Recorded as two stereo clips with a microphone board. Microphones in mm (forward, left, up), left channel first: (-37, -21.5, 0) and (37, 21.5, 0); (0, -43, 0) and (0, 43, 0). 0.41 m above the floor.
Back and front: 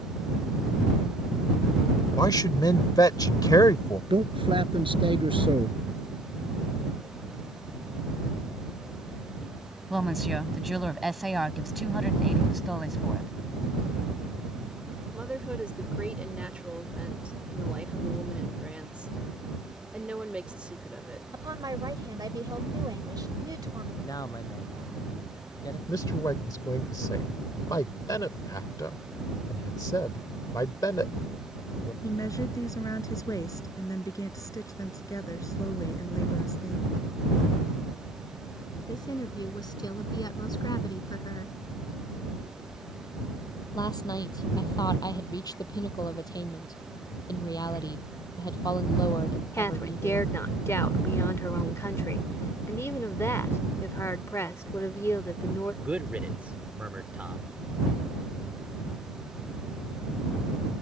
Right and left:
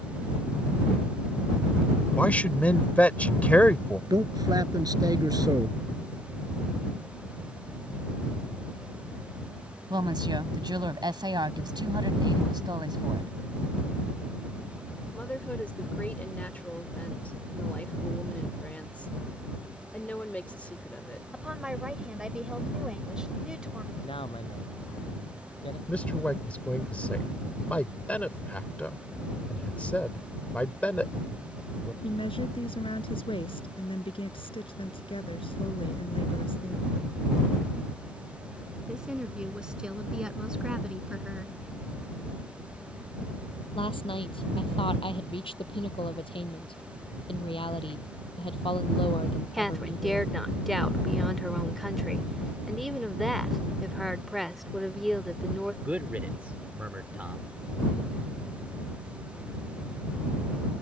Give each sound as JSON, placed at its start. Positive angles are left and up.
{"t": 2.1, "sound": "a man speaking", "azimuth_deg": -160}
{"t": 4.1, "sound": "a man speaking", "azimuth_deg": 45}
{"t": 9.9, "sound": "a woman speaking", "azimuth_deg": 120}
{"t": 15.1, "sound": "a woman speaking", "azimuth_deg": -35}
{"t": 21.3, "sound": "a woman speaking", "azimuth_deg": 10}
{"t": 24.0, "sound": "a man speaking", "azimuth_deg": -105}
{"t": 25.9, "sound": "a man speaking", "azimuth_deg": -160}
{"t": 32.0, "sound": "a woman speaking", "azimuth_deg": -100}
{"t": 38.8, "sound": "a woman speaking", "azimuth_deg": 170}
{"t": 43.8, "sound": "a woman speaking", "azimuth_deg": -105}
{"t": 49.5, "sound": "a woman speaking", "azimuth_deg": 180}
{"t": 55.8, "sound": "a man speaking", "azimuth_deg": 60}